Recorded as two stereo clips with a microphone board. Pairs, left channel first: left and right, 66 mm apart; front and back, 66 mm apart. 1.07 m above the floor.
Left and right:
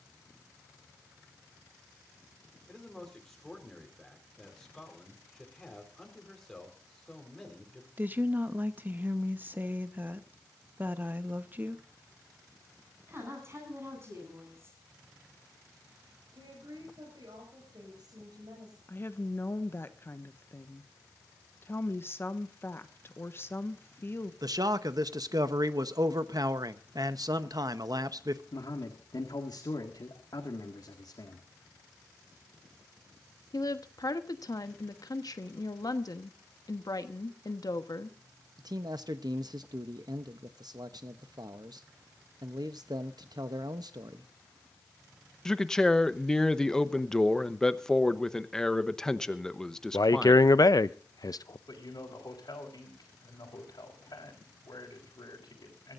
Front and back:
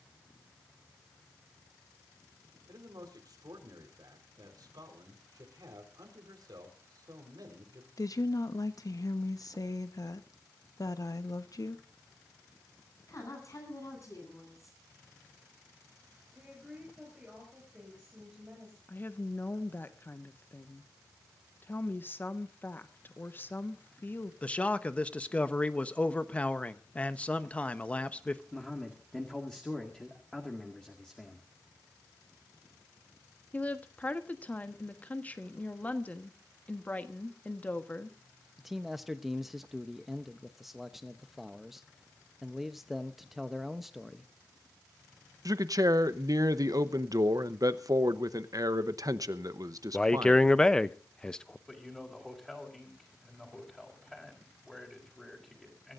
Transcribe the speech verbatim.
It is a most extraordinary fact that Scotland should have unto herself so many different... Did you not like to hear me say that, that I loved you? Yeah, now tell me what I'll do, boys. We agree that the awful fate seems menacing. I have known that kind of thing. Tell me some fact or some feel. The shock of this discovery was overpowering, and some time elapsed before Muhammad then told the story to other members of his family. He lived part of the time in the country near London, in Brighton, in Dover. The tea master deems his duty ended with the selection of the flowers, and leaves them to tell their own story. He took a chair near the open door and bent forward with an air of attention that was disquieting. Why are you carrying a bag? But you know the hotel ink and the hotel pen, where it is rare to get any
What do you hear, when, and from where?
2.7 s a man speaking: 175° left, 4 m
8.0 s a woman speaking: 30° right, 1.1 m
13.1 s a woman speaking: 40° right, 9.5 m
16.4 s a woman speaking: 105° right, 7 m
18.9 s a woman speaking: 45° left, 1.1 m
24.4 s a man speaking: 70° right, 0.9 m
28.5 s a man speaking: 80° left, 1.9 m
33.5 s a woman speaking: 65° left, 1.2 m
38.6 s a man speaking: 95° right, 0.8 m
45.5 s a man speaking: 170° left, 0.8 m
49.9 s a man speaking: 75° left, 0.6 m
51.7 s a man speaking: 85° left, 3.5 m